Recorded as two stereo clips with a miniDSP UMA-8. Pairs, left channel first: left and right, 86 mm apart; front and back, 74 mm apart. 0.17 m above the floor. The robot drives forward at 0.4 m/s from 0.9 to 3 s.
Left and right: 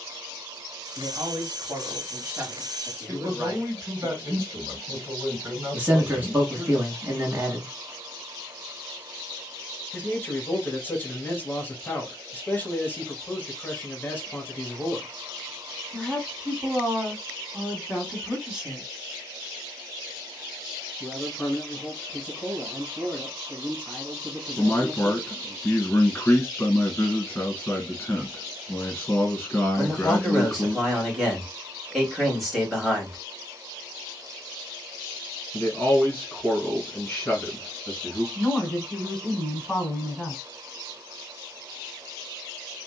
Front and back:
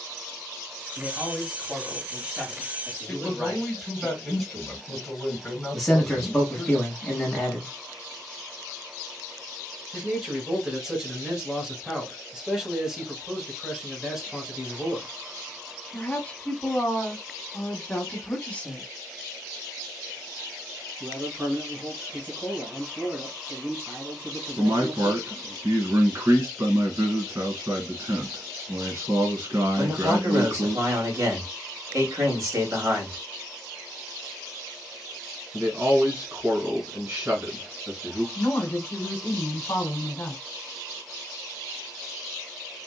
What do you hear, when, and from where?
1.0 s a man speaking: 80° right, 1.4 m; by 4.1 s 130° right, 1.5 m
3.1 s a man speaking: 90° right, 1.9 m
5.7 s a man speaking: 85° right, 1.1 m
9.9 s a man speaking: 110° left, 1.2 m
15.9 s a woman speaking: 20° right, 1.0 m
21.0 s a man speaking: 150° left, 1.7 m
24.6 s a man speaking: 150° left, 2 m
29.8 s a man speaking: straight behind, 2.5 m
35.5 s a man speaking: 155° left, 1.7 m
38.4 s a woman speaking: 15° left, 1.2 m